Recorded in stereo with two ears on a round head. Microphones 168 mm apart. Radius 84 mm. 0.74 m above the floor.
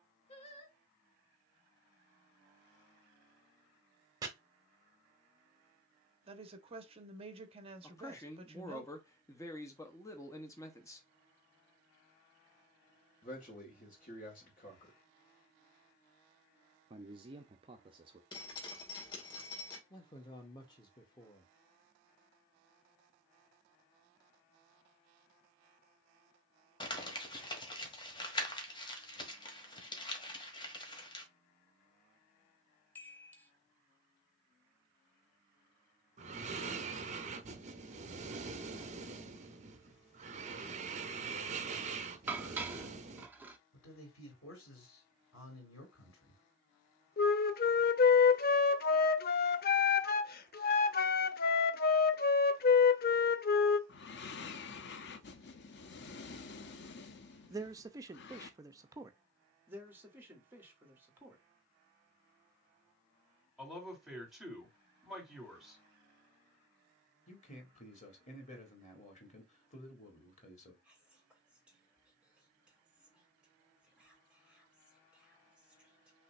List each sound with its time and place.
0.3 s singing: 30° left (ahead or behind), 1.3 m
4.2 s chopping: 20° right (ahead or behind), 1.4 m
6.3 s a woman speaking: 30° right (ahead or behind), 1.2 m
7.8 s a man speaking: 15° left (ahead or behind), 0.9 m
13.2 s a man speaking: 40° left (ahead or behind), 1.9 m
16.9 s a man speaking: 25° right (ahead or behind), 0.6 m
18.3 s dripping: 25° left (ahead or behind), 2 m
19.9 s a man speaking: 20° left (ahead or behind), 0.8 m
26.8 s crumpling: 25° left (ahead or behind), 1.4 m
33.0 s a chime: 10° left (ahead or behind), 1.1 m
36.2 s breathing: 35° right (ahead or behind), 0.9 m
42.3 s dishes clattering: 10° right (ahead or behind), 0.7 m
43.7 s a man speaking: 70° left (ahead or behind), 3.5 m
47.2 s a flute: 50° left (ahead or behind), 0.6 m
53.9 s breathing: 60° left (ahead or behind), 0.7 m
57.5 s a man speaking: 15° right (ahead or behind), 0.5 m
59.7 s a man speaking: 10° right (ahead or behind), 1.9 m
63.6 s a man speaking: centre (ahead or behind), 3 m
67.3 s a man speaking: 40° left (ahead or behind), 2 m
70.8 s whispering: 5° right (ahead or behind), 2.5 m